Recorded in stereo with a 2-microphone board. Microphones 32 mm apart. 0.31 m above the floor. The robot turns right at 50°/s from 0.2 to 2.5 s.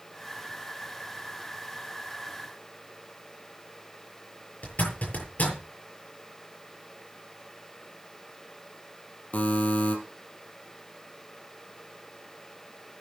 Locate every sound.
4.6 s a zipper: 55° left (ahead or behind), 8 m
9.3 s a buzzer: 50° left (ahead or behind), 4 m